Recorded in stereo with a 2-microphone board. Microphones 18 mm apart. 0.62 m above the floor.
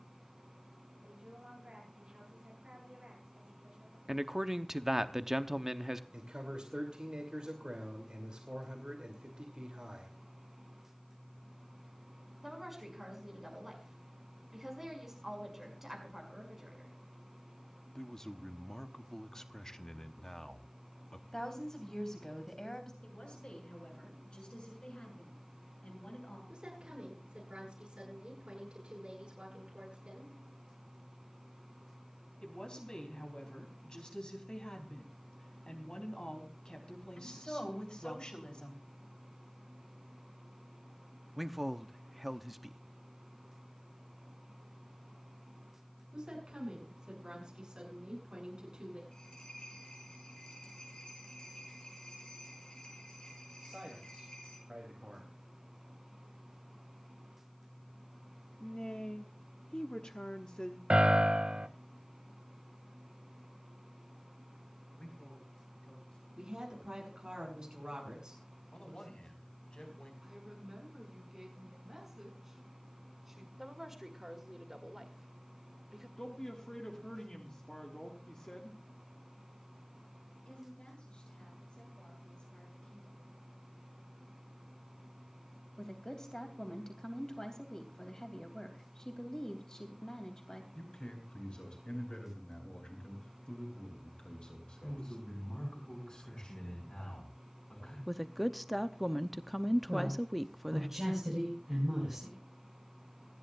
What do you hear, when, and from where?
1.0 s a woman speaking: 55° right (ahead or behind), 8.5 m
4.1 s a man speaking: 35° right (ahead or behind), 0.8 m
6.1 s a man speaking: 60° right (ahead or behind), 2.5 m
12.4 s a woman speaking: 5° right (ahead or behind), 6 m
17.9 s a man speaking: 20° left (ahead or behind), 0.9 m
21.3 s a woman speaking: 20° left (ahead or behind), 3.5 m
23.0 s a woman speaking: 85° left, 7 m
26.5 s a woman speaking: 70° right (ahead or behind), 10 m
32.4 s a woman speaking: 60° left (ahead or behind), 3.5 m
37.2 s a woman speaking: 60° left (ahead or behind), 3.5 m
41.4 s a man speaking: 10° right (ahead or behind), 0.7 m
46.1 s a woman speaking: 45° right (ahead or behind), 8 m
49.1 s a bell: 65° left (ahead or behind), 9.5 m
53.6 s a man speaking: 65° right (ahead or behind), 3 m
58.6 s a woman speaking: 55° left (ahead or behind), 0.9 m
60.9 s a piano: 65° right (ahead or behind), 0.7 m
65.0 s a man speaking: 70° left (ahead or behind), 9.5 m
66.4 s a woman speaking: 40° right (ahead or behind), 8 m
68.7 s a man speaking: 75° left (ahead or behind), 4.5 m
70.2 s a woman speaking: 5° right (ahead or behind), 5.5 m
73.6 s a woman speaking: 25° right (ahead or behind), 2 m
76.2 s a man speaking: 40° left (ahead or behind), 1.7 m
80.5 s a woman speaking: 80° left, 8.5 m
85.8 s a woman speaking: 30° left (ahead or behind), 3 m
90.8 s a man speaking: 65° left (ahead or behind), 5 m
94.8 s a man speaking: 55° left (ahead or behind), 5 m
98.1 s a woman speaking: 10° right (ahead or behind), 0.7 m
99.9 s a man speaking: 15° right (ahead or behind), 5 m